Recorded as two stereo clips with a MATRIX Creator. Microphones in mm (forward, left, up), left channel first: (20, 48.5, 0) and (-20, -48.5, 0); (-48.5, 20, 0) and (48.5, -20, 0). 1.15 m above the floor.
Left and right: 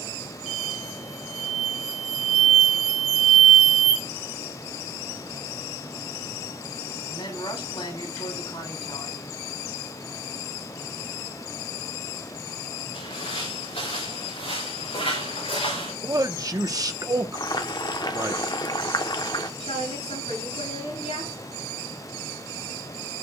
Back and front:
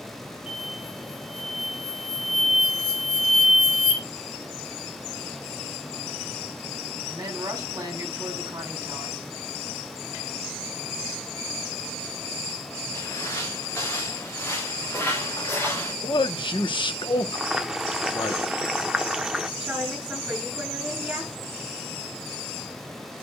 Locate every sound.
0.5 s an explosion: 165° left, 4.5 m
7.1 s a woman speaking: 30° left, 3 m
12.9 s footsteps: 95° left, 7 m; by 15.9 s 90° left, 8.5 m
16.0 s a man speaking: 165° right, 0.9 m
17.4 s boiling: 60° left, 0.7 m
19.6 s a woman speaking: 65° left, 6.5 m